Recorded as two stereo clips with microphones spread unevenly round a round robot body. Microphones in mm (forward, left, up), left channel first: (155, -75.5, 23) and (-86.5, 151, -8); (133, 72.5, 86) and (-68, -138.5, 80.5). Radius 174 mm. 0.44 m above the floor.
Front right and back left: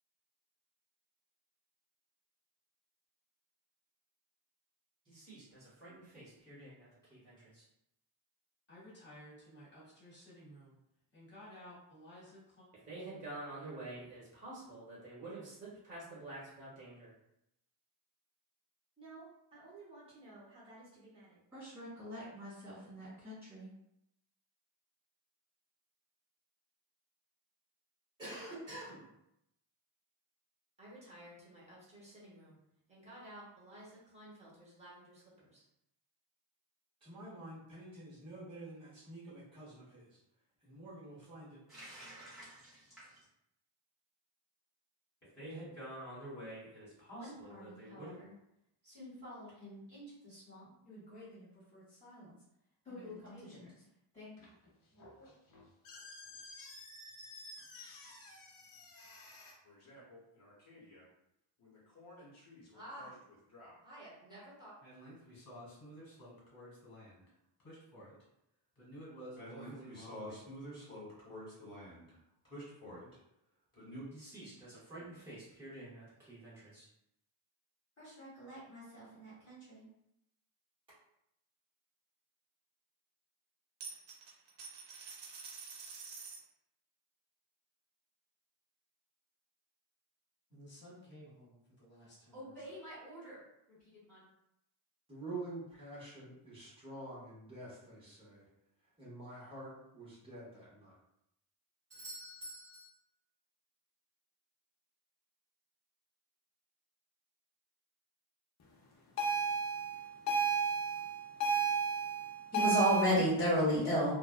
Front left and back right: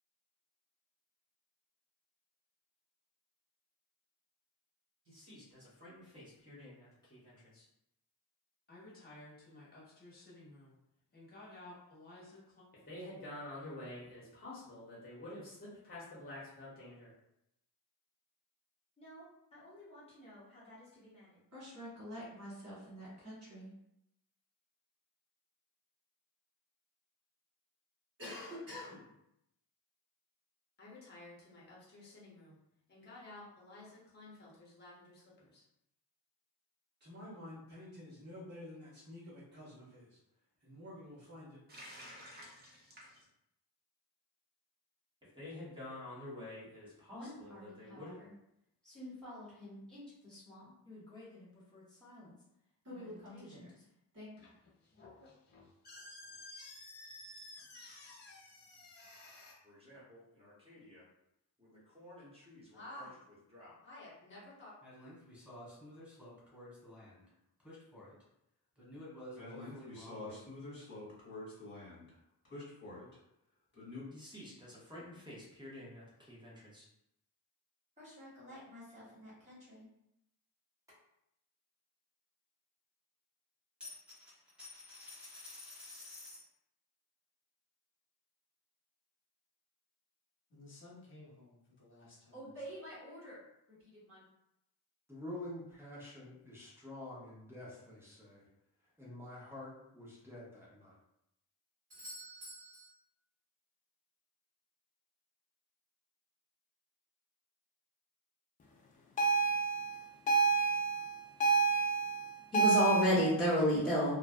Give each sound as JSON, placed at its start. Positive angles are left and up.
{"t": 5.0, "sound": "a man speaking", "azimuth_deg": -155, "distance_m": 1.6}
{"t": 8.7, "sound": "a woman speaking", "azimuth_deg": 5, "distance_m": 1.2}
{"t": 12.7, "sound": "a man speaking", "azimuth_deg": 90, "distance_m": 1.0}
{"t": 19.0, "sound": "a woman speaking", "azimuth_deg": 95, "distance_m": 0.9}
{"t": 21.5, "sound": "a woman speaking", "azimuth_deg": -145, "distance_m": 1.7}
{"t": 28.2, "sound": "a cough", "azimuth_deg": -155, "distance_m": 1.7}
{"t": 30.8, "sound": "a woman speaking", "azimuth_deg": 85, "distance_m": 0.9}
{"t": 37.0, "sound": "a man speaking", "azimuth_deg": -165, "distance_m": 1.0}
{"t": 41.7, "sound": "a running tap", "azimuth_deg": -145, "distance_m": 0.6}
{"t": 45.2, "sound": "a man speaking", "azimuth_deg": -80, "distance_m": 1.5}
{"t": 47.1, "sound": "a woman speaking", "azimuth_deg": 135, "distance_m": 1.5}
{"t": 50.9, "sound": "a woman speaking", "azimuth_deg": -10, "distance_m": 0.8}
{"t": 52.9, "sound": "a woman speaking", "azimuth_deg": -125, "distance_m": 1.4}
{"t": 54.4, "sound": "a squeak", "azimuth_deg": -15, "distance_m": 0.6}
{"t": 59.6, "sound": "a man speaking", "azimuth_deg": -70, "distance_m": 1.0}
{"t": 62.7, "sound": "a woman speaking", "azimuth_deg": 70, "distance_m": 1.0}
{"t": 64.8, "sound": "a man speaking", "azimuth_deg": -50, "distance_m": 1.3}
{"t": 69.3, "sound": "a man speaking", "azimuth_deg": 30, "distance_m": 1.6}
{"t": 74.1, "sound": "a man speaking", "azimuth_deg": -170, "distance_m": 0.7}
{"t": 78.0, "sound": "a woman speaking", "azimuth_deg": -85, "distance_m": 1.3}
{"t": 80.9, "sound": "boiling", "azimuth_deg": 170, "distance_m": 1.4}
{"t": 83.8, "sound": "a dropped coin", "azimuth_deg": 140, "distance_m": 0.7}
{"t": 90.5, "sound": "a man speaking", "azimuth_deg": 10, "distance_m": 1.1}
{"t": 92.3, "sound": "a woman speaking", "azimuth_deg": -135, "distance_m": 1.6}
{"t": 95.1, "sound": "a man speaking", "azimuth_deg": 160, "distance_m": 0.8}
{"t": 101.9, "sound": "a doorbell", "azimuth_deg": -170, "distance_m": 2.0}
{"t": 108.6, "sound": "a bell", "azimuth_deg": -15, "distance_m": 0.5}
{"t": 112.5, "sound": "a woman speaking", "azimuth_deg": -45, "distance_m": 1.3}